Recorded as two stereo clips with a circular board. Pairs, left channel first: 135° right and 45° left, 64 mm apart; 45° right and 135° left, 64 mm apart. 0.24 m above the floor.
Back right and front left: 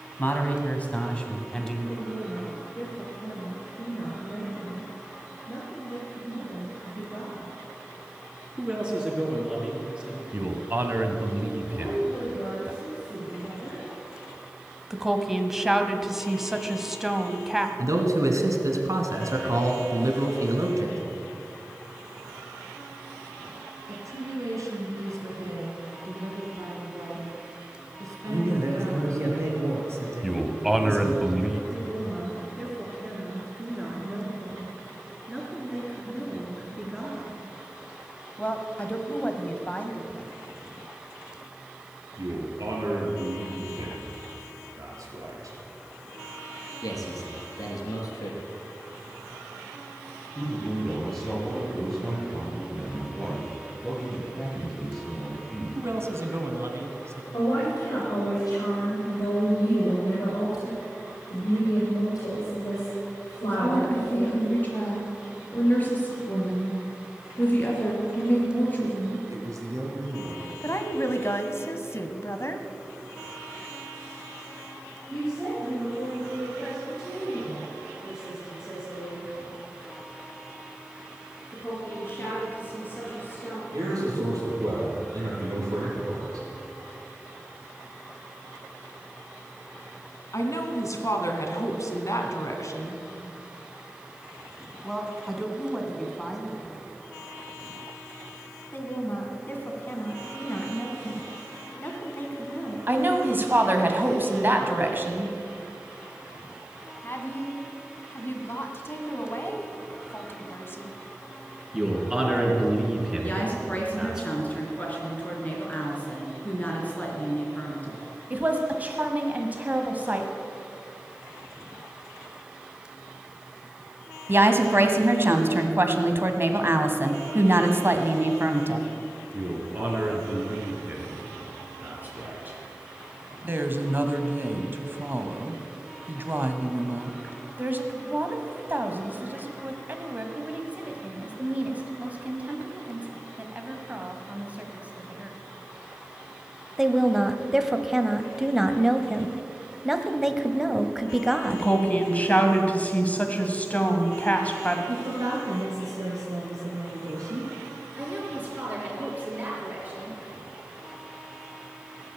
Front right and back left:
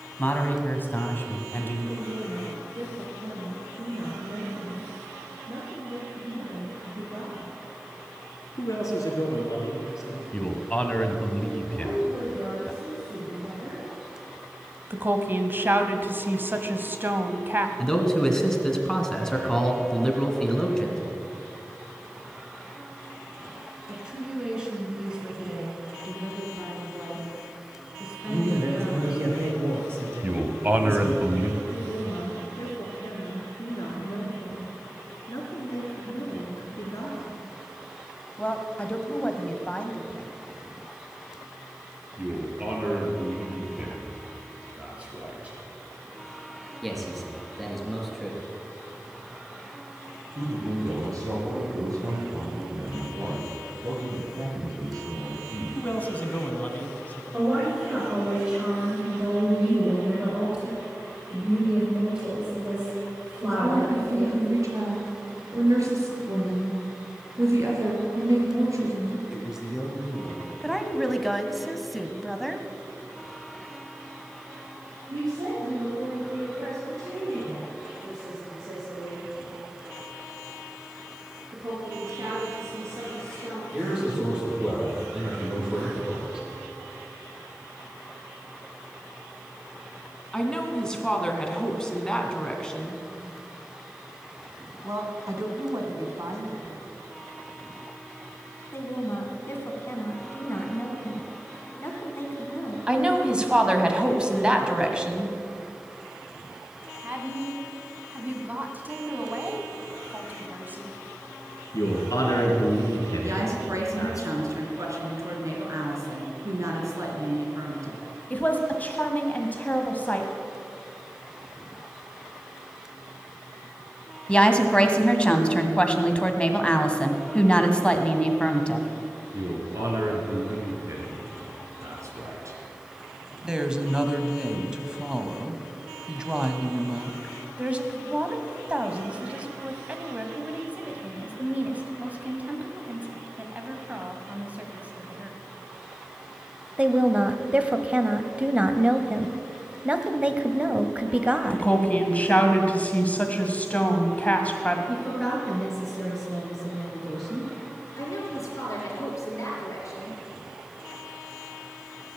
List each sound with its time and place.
0.2 s a man speaking: 90° right, 2 m; by 1.8 s 55° right, 1.8 m
1.9 s a woman speaking: 160° left, 4.5 m
8.6 s a man speaking: 25° right, 4.5 m
10.3 s a man speaking: 15° left, 1.3 m
11.7 s a woman speaking: 170° left, 6 m
14.9 s a woman speaking: 125° left, 1.3 m
17.8 s a man speaking: 35° left, 2 m
23.9 s a woman speaking: 60° left, 3.5 m
28.3 s a man speaking: 90° left, 3.5 m
30.2 s a man speaking: 125° left, 1.3 m
31.7 s a woman speaking: 35° right, 4 m
38.4 s a woman speaking: 90° right, 1.4 m
42.2 s a man speaking: 65° left, 4 m
46.8 s a man speaking: 135° right, 3.5 m
50.4 s a man speaking: 145° left, 5.5 m
55.8 s a man speaking: 15° left, 2.0 m
57.3 s a woman speaking: 155° right, 7.5 m
63.4 s a woman speaking: 165° left, 4 m
69.3 s a man speaking: 55° left, 3 m
70.6 s a woman speaking: 135° right, 1.3 m
75.1 s a woman speaking: 150° left, 7.5 m
81.5 s a woman speaking: 170° left, 4.5 m
83.7 s a man speaking: 60° left, 7 m
90.3 s a woman speaking: 120° right, 2 m
94.8 s a woman speaking: 135° left, 2.5 m
98.7 s a woman speaking: 85° right, 2.5 m
102.9 s a woman speaking: 70° left, 1.7 m
107.0 s a woman speaking: 175° right, 2 m
111.7 s a man speaking: 30° right, 3.5 m
113.2 s a woman speaking: 160° left, 3.5 m
118.3 s a woman speaking: straight ahead, 1.2 m
124.3 s a woman speaking: 20° left, 1.5 m
129.3 s a man speaking: 105° left, 3.5 m
133.4 s a woman speaking: 65° left, 1.4 m
137.6 s a woman speaking: 80° left, 1.5 m
140.3 s a woman speaking: 90° left, 1.8 m
146.8 s a woman speaking: 115° left, 1.0 m
151.5 s a woman speaking: 90° right, 1.8 m
154.9 s a woman speaking: 45° left, 3.5 m
158.0 s a woman speaking: 15° right, 4.5 m